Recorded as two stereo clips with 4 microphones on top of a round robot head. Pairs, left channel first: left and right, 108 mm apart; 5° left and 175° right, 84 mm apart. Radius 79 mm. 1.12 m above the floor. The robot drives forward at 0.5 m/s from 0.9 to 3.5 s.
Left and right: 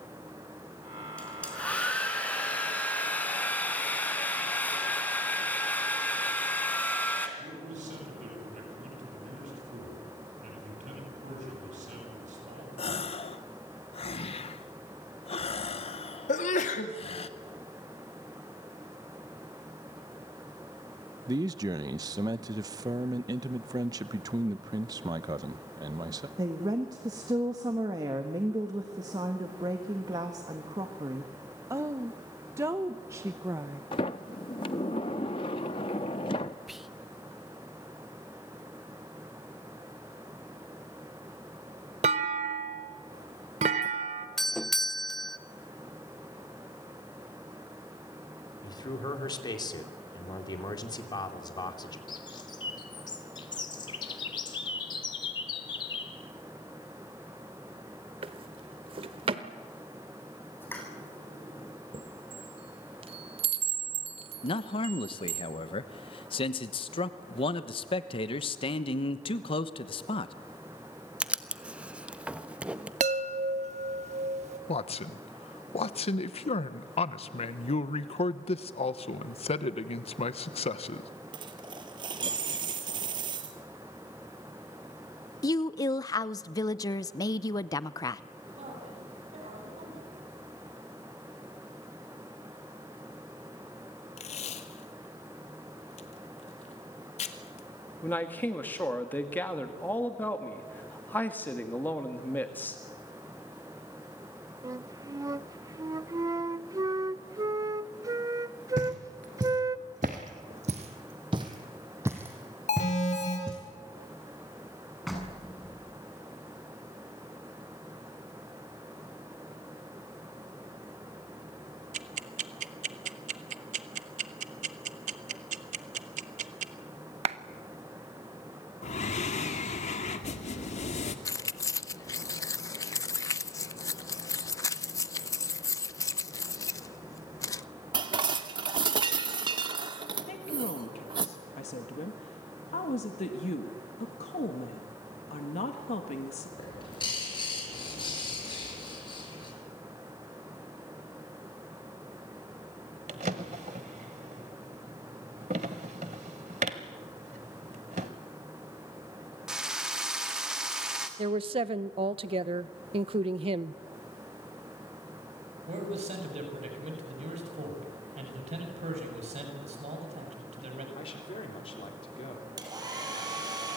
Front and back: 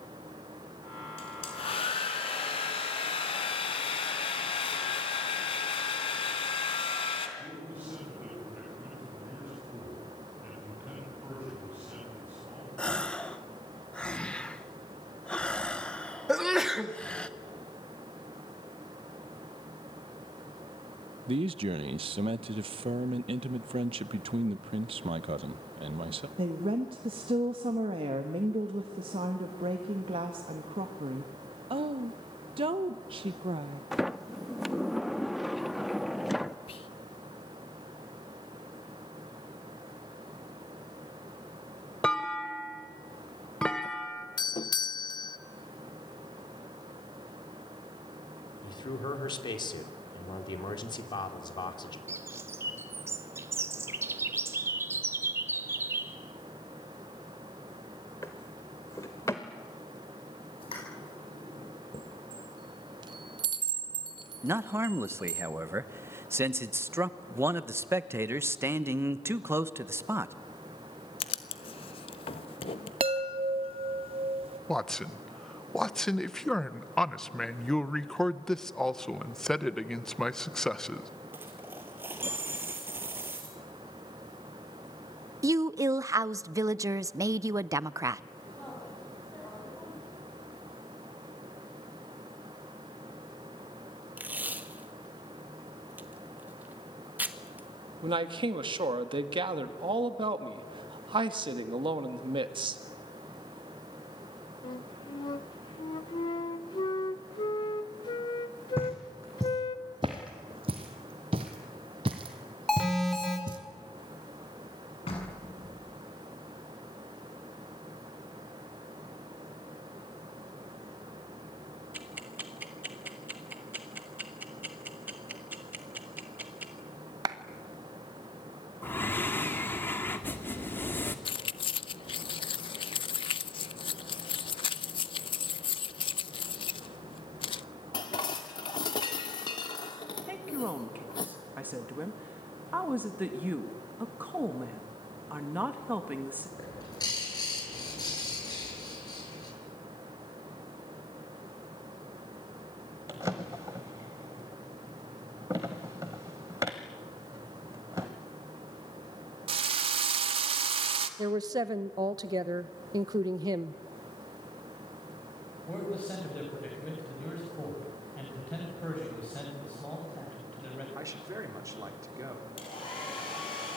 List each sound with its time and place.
1.2 s a hair dryer: 10° left, 4.5 m; by 7.3 s 15° left, 3.5 m
7.4 s a man speaking: 95° right, 10 m
12.8 s a gasp: 85° left, 1.4 m
16.3 s a sneeze: 100° left, 1.9 m
21.3 s a man speaking: 150° right, 0.6 m
26.4 s a woman speaking: 150° right, 1.5 m
31.7 s a woman speaking: 160° right, 0.9 m
33.9 s a sliding door: 100° left, 0.6 m
36.7 s whispering: straight ahead, 1.4 m
42.0 s a clunk: 80° right, 1.3 m
44.4 s a doorbell: 5° left, 0.9 m
48.6 s a man speaking: 40° left, 3 m
52.1 s a bird: 140° left, 1.0 m
58.2 s a drawer: 65° right, 1.2 m
60.6 s a pop: 20° left, 9 m
61.9 s a chime: 130° right, 1.6 m
64.4 s a man speaking: 130° left, 1.2 m
71.2 s writing: 10° right, 1.2 m
73.0 s a chime: 130° right, 1.0 m
74.7 s a man speaking: 90° left, 1.2 m
81.3 s a dropped coin: 110° right, 1.2 m
85.4 s a woman speaking: 140° left, 0.7 m
88.6 s a woman speaking: 70° right, 7.5 m
94.2 s tape being pulled: 115° left, 1.7 m
98.0 s a man speaking: 165° left, 1.7 m
104.6 s a flute: 30° right, 0.7 m
108.8 s footsteps: 95° right, 2.5 m; by 113.6 s 175° left, 2 m
112.7 s an alarm: 90° left, 7 m
115.1 s knocking: straight ahead, 6.5 m
121.9 s ticking: 100° right, 1.0 m
127.2 s a clap: 125° right, 0.8 m
128.8 s breathing: 75° left, 1.9 m
131.2 s keys jangling: 30° left, 0.6 m
137.9 s dishes clattering: 45° right, 1.7 m
140.3 s a woman speaking: 120° left, 1.6 m
146.6 s a bird: 45° left, 8 m
153.1 s a drawer: 105° right, 1.2 m
159.5 s a drill: 175° right, 1.4 m
161.2 s a woman speaking: 130° right, 0.7 m
165.7 s a man speaking: 70° right, 6.5 m
170.9 s a man speaking: 135° left, 3.5 m
172.6 s a hair dryer: 40° right, 5 m